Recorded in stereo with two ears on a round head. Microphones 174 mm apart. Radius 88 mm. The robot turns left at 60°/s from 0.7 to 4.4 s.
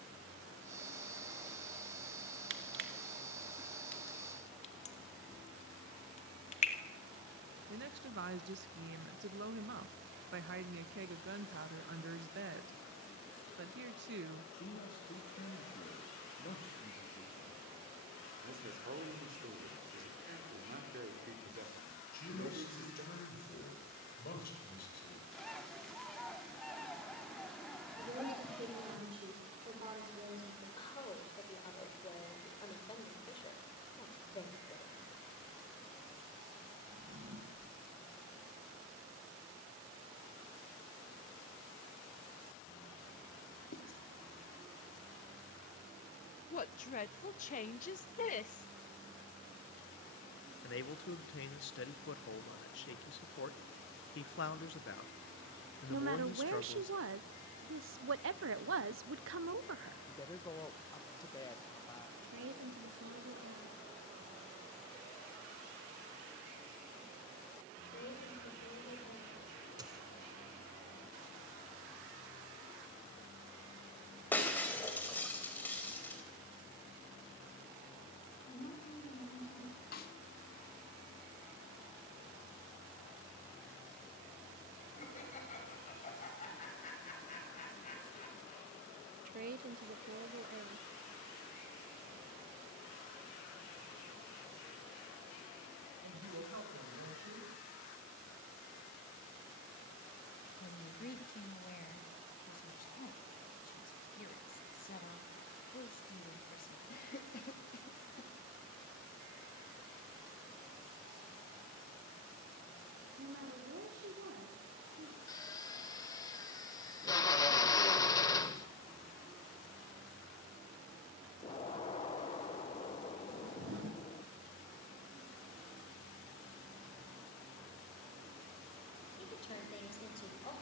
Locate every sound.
2.5 s crushing: 75° right (ahead or behind), 2 m; by 6.8 s 35° left (ahead or behind), 2 m
7.7 s a woman speaking: 60° right (ahead or behind), 1.1 m
14.5 s a man speaking: 45° left (ahead or behind), 3 m
18.4 s a man speaking: 50° right (ahead or behind), 4 m
22.1 s a man speaking: 50° left (ahead or behind), 7.5 m
25.3 s a bird: 5° left (ahead or behind), 3 m
28.0 s a woman speaking: 30° right (ahead or behind), 5 m
30.8 s a woman speaking: 25° left (ahead or behind), 4.5 m
36.9 s a drawer: 35° right (ahead or behind), 5 m
43.7 s writing: 70° left (ahead or behind), 3 m
46.5 s a woman speaking: 40° left (ahead or behind), 0.5 m
50.6 s a man speaking: 60° left (ahead or behind), 0.9 m
55.9 s a woman speaking: 70° right (ahead or behind), 0.9 m
60.1 s a woman speaking: 20° left (ahead or behind), 0.9 m
62.2 s a woman speaking: 65° right (ahead or behind), 3.5 m
67.8 s a woman speaking: 60° left (ahead or behind), 5 m
69.8 s a dropped coin: 20° right (ahead or behind), 3 m
74.3 s breaking glass: 10° left (ahead or behind), 4 m
78.5 s a woman speaking: 40° left (ahead or behind), 4 m
79.9 s a snare drum: 50° left (ahead or behind), 1.3 m
85.0 s laughter: 40° left (ahead or behind), 6.5 m
89.2 s a woman speaking: 45° right (ahead or behind), 0.6 m
96.0 s a woman speaking: 85° right, 8 m
100.6 s a woman speaking: 50° left (ahead or behind), 2.5 m
106.9 s a cough: 45° left (ahead or behind), 3 m
113.2 s a woman speaking: 60° right (ahead or behind), 5 m
115.3 s a drill: 15° left (ahead or behind), 1.1 m
121.4 s an explosion: 30° left (ahead or behind), 0.7 m
123.2 s a whoosh: 65° right (ahead or behind), 2 m
129.2 s a woman speaking: 30° left (ahead or behind), 6 m